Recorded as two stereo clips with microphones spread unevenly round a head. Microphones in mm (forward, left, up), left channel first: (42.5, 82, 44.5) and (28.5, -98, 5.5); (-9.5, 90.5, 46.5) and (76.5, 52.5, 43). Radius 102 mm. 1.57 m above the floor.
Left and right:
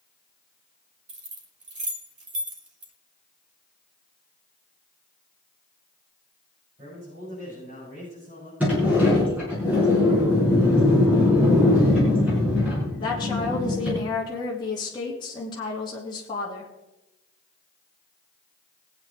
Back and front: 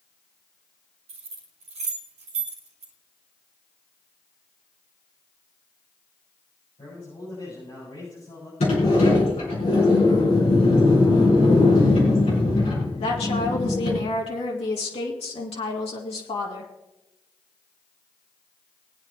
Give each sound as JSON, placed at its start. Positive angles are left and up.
{"t": 1.1, "sound": "keys jangling", "azimuth_deg": -40, "distance_m": 2.5}
{"t": 6.8, "sound": "a man speaking", "azimuth_deg": -155, "distance_m": 8.5}
{"t": 8.6, "sound": "a sliding door", "azimuth_deg": 180, "distance_m": 4.5}
{"t": 13.0, "sound": "a woman speaking", "azimuth_deg": 155, "distance_m": 2.5}